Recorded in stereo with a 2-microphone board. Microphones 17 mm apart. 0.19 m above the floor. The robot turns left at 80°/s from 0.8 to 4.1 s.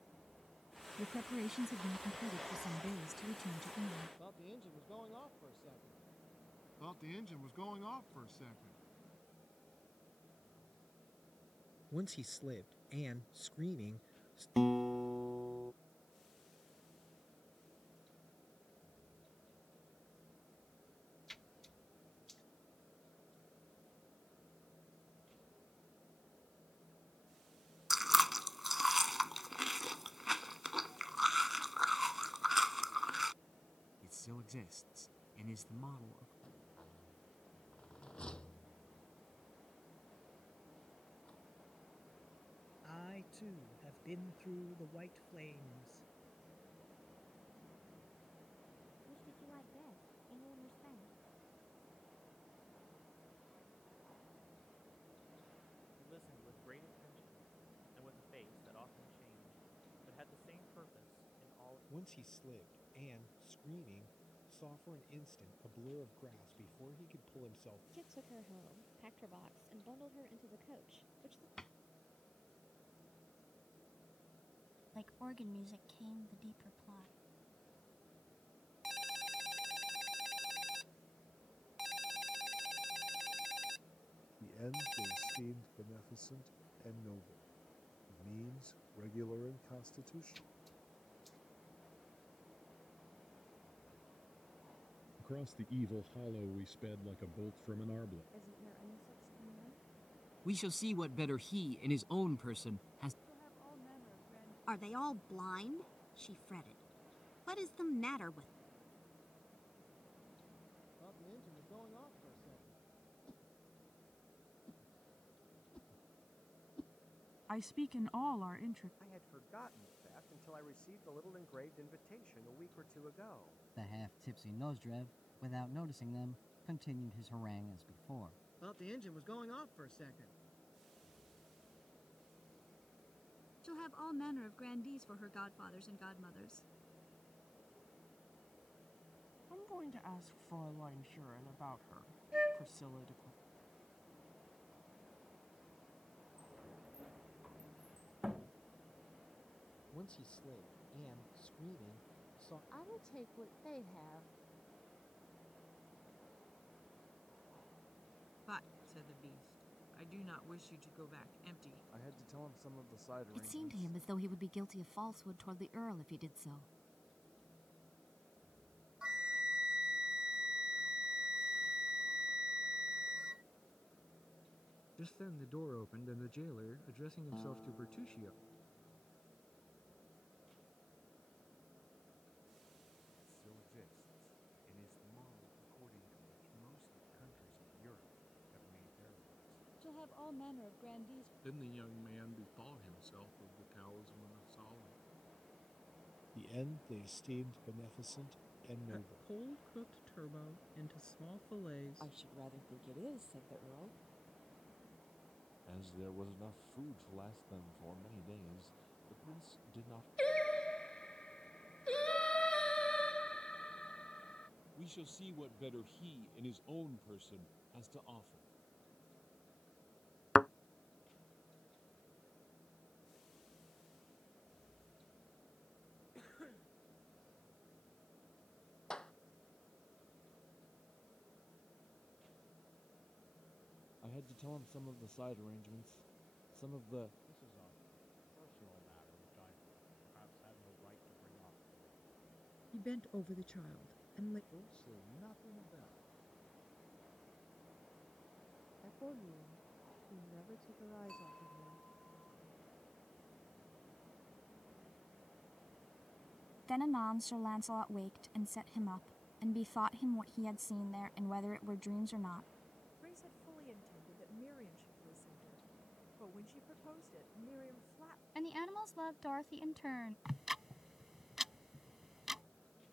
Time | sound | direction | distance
1.0 | a woman speaking | straight ahead | ?
4.2 | a man speaking | 15° left (ahead or behind) | ?
6.8 | a man speaking | 25° left (ahead or behind) | ?
11.9 | a man speaking | 10° right (ahead or behind) | ?
14.6 | a guitar | 15° right (ahead or behind) | ?
21.3 | a splash | 25° left (ahead or behind) | ?
27.9 | chewing | 10° right (ahead or behind) | ?
34.0 | a man speaking | 15° left (ahead or behind) | ?
36.4 | a rattle | 75° left (ahead or behind) | ?
42.8 | a man speaking | 15° left (ahead or behind) | ?
49.1 | a woman speaking | 65° left (ahead or behind) | ?
56.0 | a man speaking | 10° left (ahead or behind) | ?
61.9 | a man speaking | 40° left (ahead or behind) | ?
67.9 | a woman speaking | 25° right (ahead or behind) | ?
71.6 | a cupboard door | 40° left (ahead or behind) | ?
75.0 | a woman speaking | 20° right (ahead or behind) | ?
78.8 | a ringtone | centre (ahead or behind) | ?
84.4 | a man speaking | 80° left | ?
90.3 | a splash | 15° left (ahead or behind) | ?
95.2 | a man speaking | 30° right (ahead or behind) | ?
98.3 | a woman speaking | centre (ahead or behind) | ?
100.5 | a man speaking | centre (ahead or behind) | ?
103.2 | a woman speaking | 65° left (ahead or behind) | ?
104.7 | a woman speaking | 45° left (ahead or behind) | ?
111.0 | a man speaking | 80° left | ?
113.3 | a whoosh | 65° left (ahead or behind) | ?
117.5 | a woman speaking | 20° right (ahead or behind) | ?
119.0 | a man speaking | 75° left (ahead or behind) | ?
123.8 | a man speaking | 10° left (ahead or behind) | ?
128.6 | a man speaking | 45° left (ahead or behind) | ?
133.6 | a woman speaking | 55° left (ahead or behind) | ?
139.5 | a woman speaking | 20° left (ahead or behind) | ?
142.3 | a flute | 45° right (ahead or behind) | ?
146.4 | a sliding door | 20° right (ahead or behind) | ?
149.9 | a man speaking | 80° left | ?
152.7 | a woman speaking | 50° left (ahead or behind) | ?
158.5 | a woman speaking | 15° right (ahead or behind) | ?
161.9 | a man speaking | 5° right (ahead or behind) | ?
163.3 | a woman speaking | 20° right (ahead or behind) | ?
169.0 | a flute | 55° right (ahead or behind) | ?
175.0 | a man speaking | 50° left (ahead or behind) | ?
177.3 | a guitar | 75° left (ahead or behind) | ?
183.2 | a man speaking | 25° left (ahead or behind) | ?
189.8 | a woman speaking | 75° left (ahead or behind) | ?
191.4 | a man speaking | 50° left (ahead or behind) | ?
196.3 | a man speaking | 5° left (ahead or behind) | ?
198.9 | a woman speaking | 60° left (ahead or behind) | ?
202.0 | a woman speaking | 30° right (ahead or behind) | ?
205.7 | a man speaking | 25° left (ahead or behind) | ?
210.2 | singing | 60° left (ahead or behind) | ?
214.8 | a man speaking | 10° right (ahead or behind) | ?
220.3 | a thud | 65° left (ahead or behind) | ?
226.2 | a cough | 30° left (ahead or behind) | ?
228.9 | a clap | 60° left (ahead or behind) | ?
234.0 | a man speaking | 55° left (ahead or behind) | ?
237.3 | a man speaking | 80° left | ?
242.7 | a woman speaking | 60° left (ahead or behind) | ?
244.5 | a man speaking | 80° left | ?
248.8 | a woman speaking | 50° left (ahead or behind) | ?
251.1 | a bell | 75° left (ahead or behind) | ?
256.7 | a woman speaking | 5° left (ahead or behind) | ?
263.0 | a woman speaking | 15° left (ahead or behind) | ?
268.4 | a woman speaking | 15° left (ahead or behind) | ?
270.2 | ticking | 15° right (ahead or behind) | ?